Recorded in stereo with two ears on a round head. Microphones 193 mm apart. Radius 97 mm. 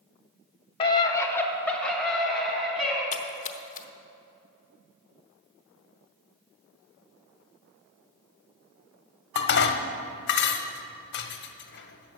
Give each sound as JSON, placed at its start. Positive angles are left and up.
{"t": 0.8, "sound": "a scream", "side_deg": 25, "distance_m": 0.9}
{"t": 3.1, "sound": "a splash", "side_deg": 35, "distance_m": 0.8}
{"t": 9.3, "sound": "dishes clattering", "side_deg": 55, "distance_m": 0.8}